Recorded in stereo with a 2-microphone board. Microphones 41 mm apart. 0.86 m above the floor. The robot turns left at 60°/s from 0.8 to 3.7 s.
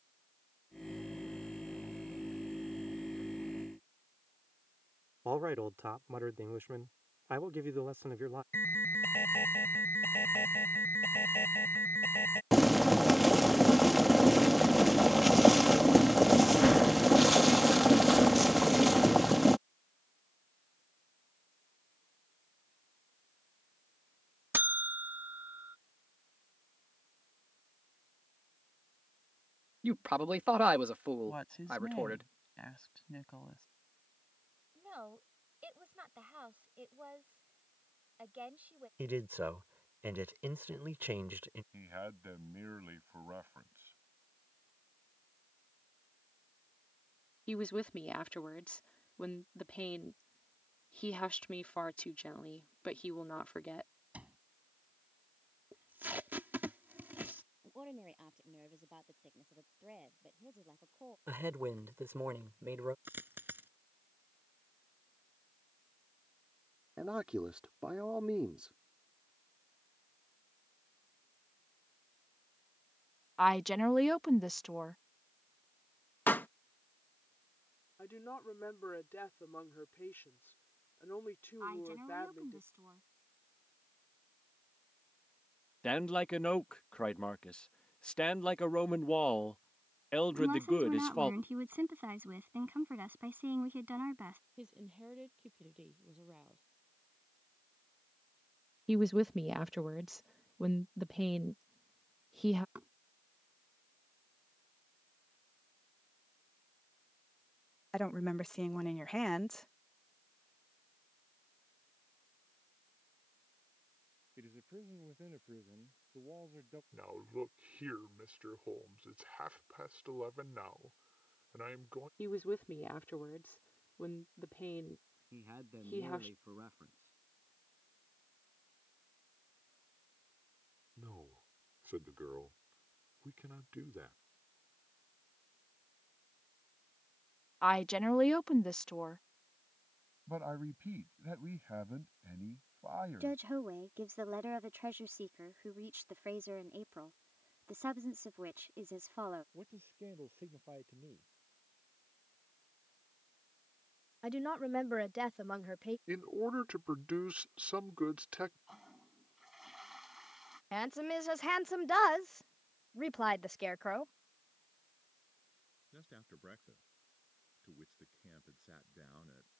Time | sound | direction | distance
5.2 | a man speaking | 80° right | ?
8.5 | an alarm | 75° left (ahead or behind) | ?
12.5 | boiling | centre (ahead or behind) | ?
24.5 | a buzzer | 60° right (ahead or behind) | ?
29.8 | a man speaking | 40° right (ahead or behind) | ?
31.3 | a woman speaking | 25° left (ahead or behind) | ?
34.8 | a woman speaking | 40° right (ahead or behind) | ?
39.0 | a man speaking | 60° right (ahead or behind) | ?
41.7 | a man speaking | 85° right | ?
47.5 | a woman speaking | 35° left (ahead or behind) | ?
54.1 | a cupboard door | 35° right (ahead or behind) | ?
55.7 | tape being pulled | 55° right (ahead or behind) | ?
57.6 | a woman speaking | 20° right (ahead or behind) | ?
61.3 | a man speaking | 75° right (ahead or behind) | ?
63.0 | a dropped coin | 60° right (ahead or behind) | ?
67.0 | a man speaking | 25° right (ahead or behind) | ?
73.4 | a woman speaking | 5° left (ahead or behind) | ?
76.3 | a pop | 50° left (ahead or behind) | ?
78.0 | a woman speaking | 65° left (ahead or behind) | ?
81.6 | a woman speaking | 85° right | ?
85.8 | a man speaking | 25° left (ahead or behind) | ?
90.3 | a woman speaking | 55° right (ahead or behind) | ?
94.6 | a woman speaking | 20° right (ahead or behind) | ?
98.9 | a woman speaking | 5° right (ahead or behind) | ?
102.8 | knocking | 35° right (ahead or behind) | ?
107.9 | a woman speaking | 10° left (ahead or behind) | ?
114.4 | a man speaking | 65° right (ahead or behind) | ?
116.9 | a man speaking | 35° right (ahead or behind) | ?
122.2 | a woman speaking | 55° left (ahead or behind) | ?
125.3 | a man speaking | 80° right | ?
131.0 | a man speaking | 55° right (ahead or behind) | ?
137.6 | a woman speaking | 20° left (ahead or behind) | ?
140.3 | a man speaking | 60° right (ahead or behind) | ?
143.2 | a woman speaking | 75° right (ahead or behind) | ?
149.5 | a man speaking | 70° right (ahead or behind) | ?
154.2 | a woman speaking | 15° right (ahead or behind) | ?
156.1 | a man speaking | 35° right (ahead or behind) | ?
158.7 | a toilet flushing | 10° right (ahead or behind) | ?
160.7 | a woman speaking | 10° left (ahead or behind) | ?
165.9 | a man speaking | 10° right (ahead or behind) | ?